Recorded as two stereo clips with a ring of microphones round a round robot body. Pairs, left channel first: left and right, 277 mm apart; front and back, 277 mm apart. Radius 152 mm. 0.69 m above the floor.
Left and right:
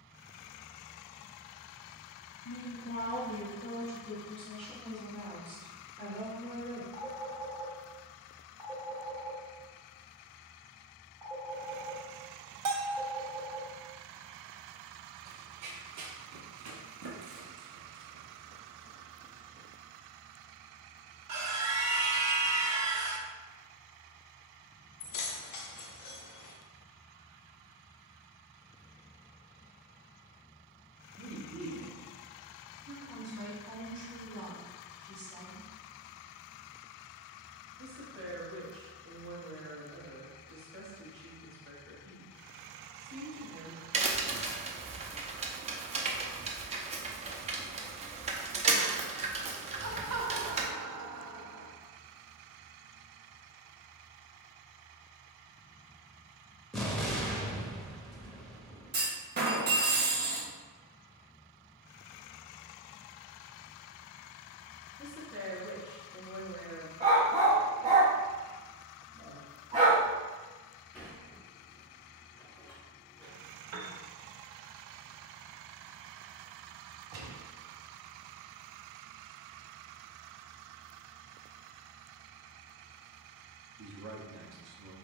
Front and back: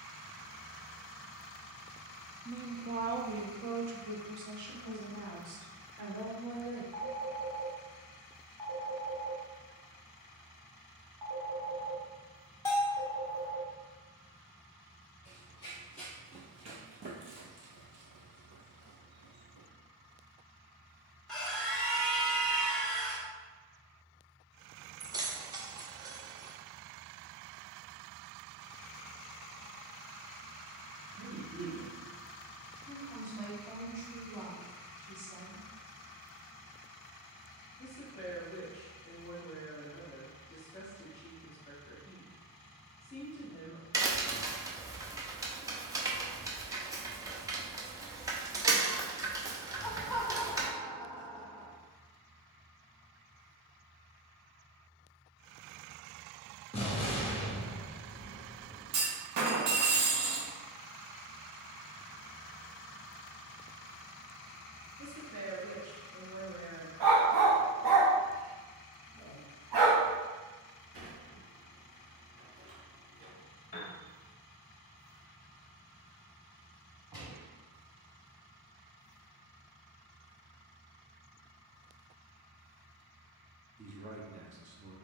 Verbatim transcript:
Meanwhile, the approach of the procession was announced. Alors moi my own true love, he said. It's a fair wish, in one way or another, discuss the chief inspector he. Seemed to him It's a fair wish, in one way or another. He's right next to smoke.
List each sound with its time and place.
2.5 s a woman speaking: 95° left, 0.7 m; by 6.8 s 170° right, 2 m
6.9 s a phone ringing: 175° right, 1.0 m
12.7 s a bell: 80° right, 0.8 m
15.2 s running footsteps: 65° right, 1.4 m; by 19.7 s 170° right, 2.5 m
21.3 s a scream: 90° right, 0.9 m
25.0 s keys jangling: 105° left, 0.7 m
31.2 s a man speaking: 135° right, 1.3 m
32.9 s a woman speaking: 150° right, 2 m
37.8 s a woman speaking: 60° right, 1.3 m
43.9 s a crack: 120° right, 0.5 m
49.8 s laughter: 80° right, 1.0 m
56.7 s an explosion: 5° left, 0.9 m
58.9 s a clunk: 150° right, 0.9 m
65.0 s a woman speaking: 175° right, 1.5 m
67.0 s a dog barking: 160° right, 1.1 m
70.9 s a sliding door: 175° left, 1.5 m
73.7 s a piano: 60° right, 1.0 m
77.1 s a gunshot: 105° right, 1.1 m
83.8 s a man speaking: 120° right, 0.8 m